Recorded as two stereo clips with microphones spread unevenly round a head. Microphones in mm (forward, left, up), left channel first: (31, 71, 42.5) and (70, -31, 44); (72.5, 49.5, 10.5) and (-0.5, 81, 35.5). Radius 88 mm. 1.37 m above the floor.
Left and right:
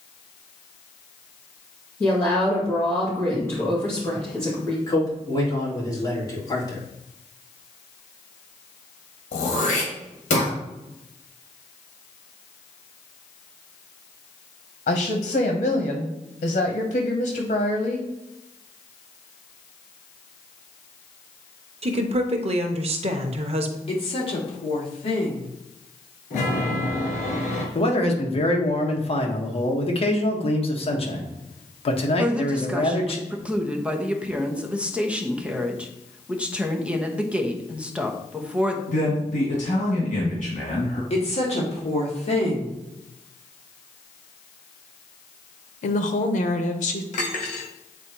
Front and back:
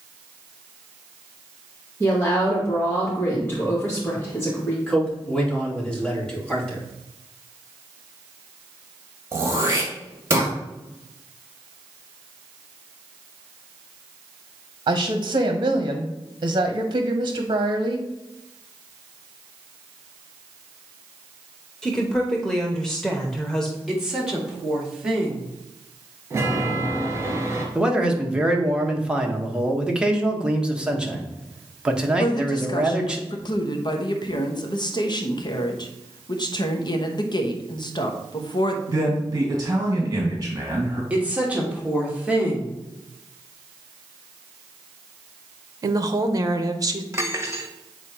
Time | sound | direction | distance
2.0 | a woman speaking | 40° left | 2.5 m
4.9 | a man speaking | 55° left | 3.5 m
9.3 | throat clearing | 100° left | 2 m
14.9 | a woman speaking | 130° left | 0.9 m
21.8 | a woman speaking | 105° right | 0.7 m
23.9 | a woman speaking | 75° left | 2.5 m
26.3 | a chime | 115° left | 2.5 m
27.8 | a man speaking | 80° left | 1.5 m
32.2 | a woman speaking | 10° left | 1.2 m
38.9 | a man speaking | 105° left | 2.5 m
41.1 | a woman speaking | 85° left | 1.8 m
45.8 | a woman speaking | 115° left | 0.9 m
47.1 | cutlery clinking | 110° left | 1.2 m